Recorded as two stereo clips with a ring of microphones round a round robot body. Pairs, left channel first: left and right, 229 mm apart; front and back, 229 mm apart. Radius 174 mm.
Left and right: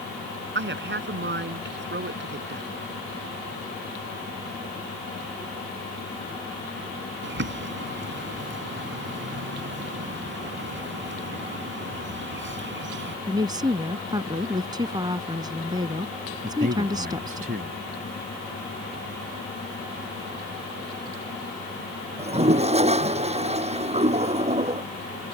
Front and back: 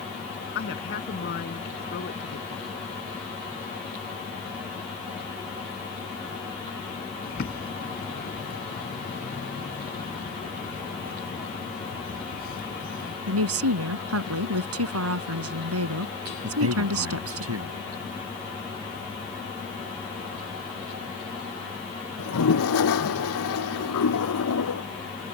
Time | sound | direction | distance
0.6 | a woman speaking | 55° right | ?
7.2 | a bird | 60° right | ?
13.3 | a woman speaking | 165° right | ?
16.4 | a man speaking | 150° right | ?
22.2 | a toilet flushing | 30° right | ?